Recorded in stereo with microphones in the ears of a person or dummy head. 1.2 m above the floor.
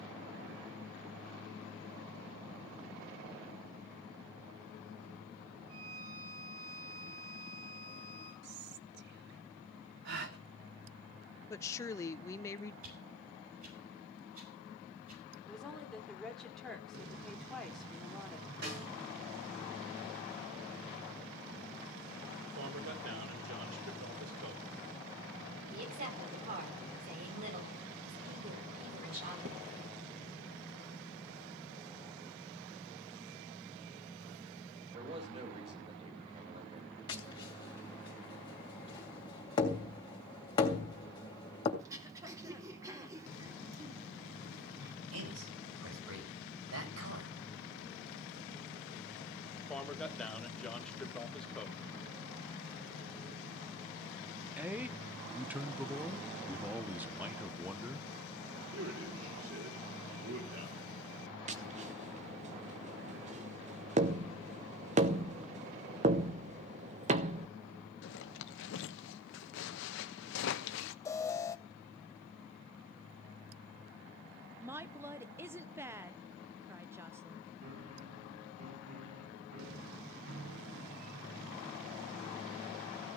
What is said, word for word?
But surely we may read. It was only that the wretched Turks had to pay twice for the allotted. The farmer got down and John stripped off his coat. He accepted the car, saying little, speaking feverish out of it. There was no reason that he would come like that. Farmer got down and John stripped off his coat. Eh? Returned the boy, with all his might of wonder. Here it is, she said. Move down. My blood isn't bad, cried Jocelyn.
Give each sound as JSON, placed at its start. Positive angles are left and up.
{"t": 5.7, "sound": "a violin", "side_deg": -75, "distance_m": 6.5}
{"t": 8.4, "sound": "whispering", "side_deg": -65, "distance_m": 0.8}
{"t": 10.1, "sound": "a gasp", "side_deg": -65, "distance_m": 2.0}
{"t": 11.5, "sound": "a woman speaking", "side_deg": 20, "distance_m": 0.8}
{"t": 12.8, "sound": "a whoosh", "side_deg": -50, "distance_m": 7.5}
{"t": 15.4, "sound": "a woman speaking", "side_deg": 0, "distance_m": 3.0}
{"t": 18.6, "sound": "a snare drum", "side_deg": -60, "distance_m": 8.0}
{"t": 22.4, "sound": "a man speaking", "side_deg": -85, "distance_m": 4.0}
{"t": 25.7, "sound": "a woman speaking", "side_deg": -50, "distance_m": 7.0}
{"t": 29.4, "sound": "a thud", "side_deg": -70, "distance_m": 3.5}
{"t": 34.9, "sound": "a man speaking", "side_deg": -35, "distance_m": 5.0}
{"t": 37.1, "sound": "tapping", "side_deg": 25, "distance_m": 2.5}
{"t": 41.8, "sound": "throat clearing", "side_deg": -20, "distance_m": 2.5}
{"t": 45.1, "sound": "a man speaking", "side_deg": -85, "distance_m": 7.0}
{"t": 49.6, "sound": "a man speaking", "side_deg": 5, "distance_m": 1.7}
{"t": 54.6, "sound": "a man speaking", "side_deg": -10, "distance_m": 0.8}
{"t": 58.7, "sound": "a man speaking", "side_deg": -80, "distance_m": 4.5}
{"t": 61.5, "sound": "tapping", "side_deg": -40, "distance_m": 0.9}
{"t": 68.0, "sound": "a zipper", "side_deg": 70, "distance_m": 1.1}
{"t": 71.0, "sound": "an alarm", "side_deg": 15, "distance_m": 0.6}
{"t": 74.6, "sound": "a woman speaking", "side_deg": -15, "distance_m": 0.5}
{"t": 77.6, "sound": "a piano", "side_deg": -55, "distance_m": 8.5}